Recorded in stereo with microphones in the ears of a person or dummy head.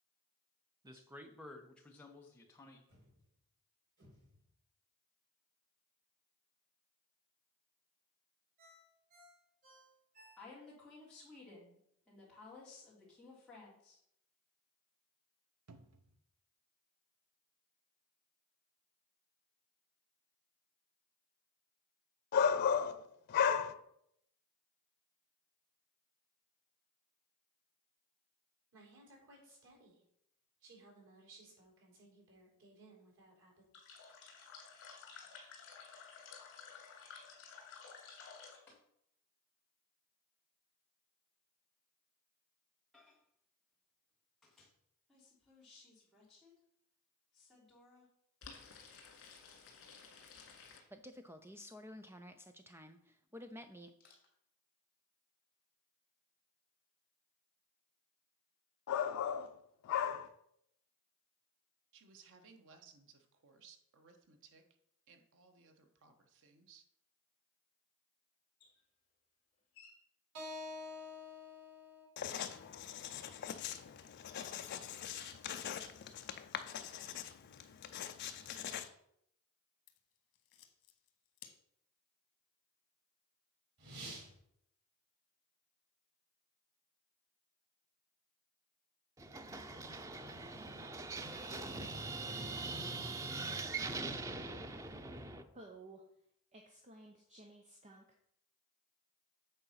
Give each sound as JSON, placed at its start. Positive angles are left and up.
{"t": 0.8, "sound": "a man speaking", "side_deg": -20, "distance_m": 0.7}
{"t": 2.9, "sound": "a thud", "side_deg": -60, "distance_m": 2.5}
{"t": 8.6, "sound": "a ringtone", "side_deg": -50, "distance_m": 4.5}
{"t": 10.4, "sound": "a woman speaking", "side_deg": 5, "distance_m": 3.0}
{"t": 15.7, "sound": "a cupboard door", "side_deg": -80, "distance_m": 0.7}
{"t": 22.3, "sound": "a shout", "side_deg": 55, "distance_m": 0.6}
{"t": 28.7, "sound": "a woman speaking", "side_deg": -70, "distance_m": 4.0}
{"t": 33.7, "sound": "a running tap", "side_deg": 65, "distance_m": 2.5}
{"t": 38.7, "sound": "tapping", "side_deg": 10, "distance_m": 3.0}
{"t": 42.9, "sound": "a microwave", "side_deg": 0, "distance_m": 1.3}
{"t": 45.1, "sound": "a woman speaking", "side_deg": 5, "distance_m": 3.0}
{"t": 48.4, "sound": "boiling", "side_deg": 70, "distance_m": 1.9}
{"t": 50.9, "sound": "a woman speaking", "side_deg": -10, "distance_m": 0.6}
{"t": 54.0, "sound": "crushing", "side_deg": 55, "distance_m": 2.5}
{"t": 58.9, "sound": "a shout", "side_deg": 75, "distance_m": 0.6}
{"t": 61.9, "sound": "a woman speaking", "side_deg": -70, "distance_m": 1.1}
{"t": 68.6, "sound": "a squeak", "side_deg": 30, "distance_m": 1.2}
{"t": 70.3, "sound": "a guitar", "side_deg": -85, "distance_m": 5.0}
{"t": 72.2, "sound": "writing", "side_deg": 50, "distance_m": 0.5}
{"t": 79.9, "sound": "scissors", "side_deg": 65, "distance_m": 1.4}
{"t": 83.8, "sound": "a whoosh", "side_deg": -55, "distance_m": 4.0}
{"t": 89.2, "sound": "an explosion", "side_deg": -15, "distance_m": 0.5}
{"t": 95.5, "sound": "a woman speaking", "side_deg": -35, "distance_m": 0.7}